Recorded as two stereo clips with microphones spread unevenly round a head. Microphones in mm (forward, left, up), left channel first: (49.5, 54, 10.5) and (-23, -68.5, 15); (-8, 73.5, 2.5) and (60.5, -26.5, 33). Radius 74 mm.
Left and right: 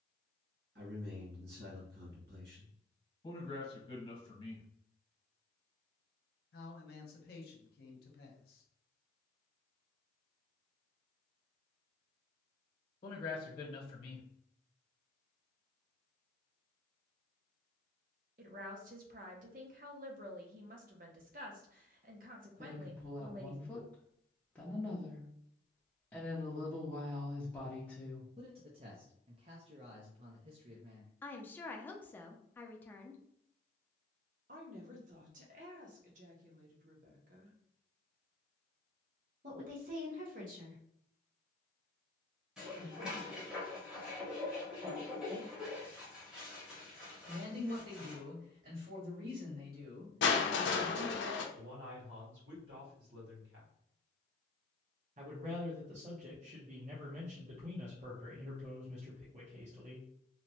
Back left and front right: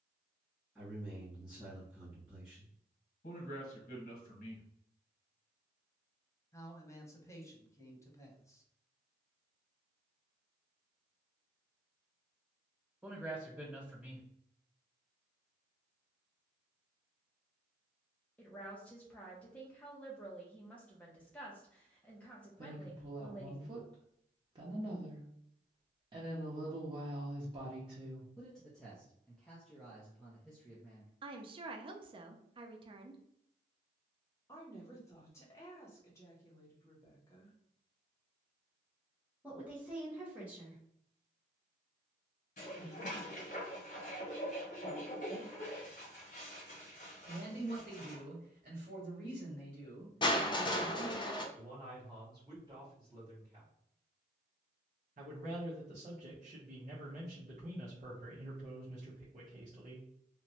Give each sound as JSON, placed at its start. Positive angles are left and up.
{"t": 0.8, "sound": "a man speaking", "azimuth_deg": -135, "distance_m": 1.9}
{"t": 3.2, "sound": "a man speaking", "azimuth_deg": 120, "distance_m": 1.1}
{"t": 6.5, "sound": "a man speaking", "azimuth_deg": 50, "distance_m": 0.8}
{"t": 13.0, "sound": "a man speaking", "azimuth_deg": 15, "distance_m": 1.0}
{"t": 18.4, "sound": "a woman speaking", "azimuth_deg": -150, "distance_m": 0.6}
{"t": 22.6, "sound": "a woman speaking", "azimuth_deg": -20, "distance_m": 0.6}
{"t": 28.4, "sound": "a man speaking", "azimuth_deg": -135, "distance_m": 0.5}
{"t": 31.2, "sound": "a woman speaking", "azimuth_deg": -20, "distance_m": 0.5}
{"t": 34.5, "sound": "a woman speaking", "azimuth_deg": -160, "distance_m": 0.7}
{"t": 39.4, "sound": "a woman speaking", "azimuth_deg": -125, "distance_m": 0.9}
{"t": 42.6, "sound": "dishes clattering", "azimuth_deg": 160, "distance_m": 1.0}
{"t": 47.2, "sound": "a man speaking", "azimuth_deg": -95, "distance_m": 1.7}
{"t": 50.2, "sound": "crushing", "azimuth_deg": 65, "distance_m": 0.5}
{"t": 51.5, "sound": "a man speaking", "azimuth_deg": -125, "distance_m": 1.6}
{"t": 55.2, "sound": "a man speaking", "azimuth_deg": -85, "distance_m": 0.8}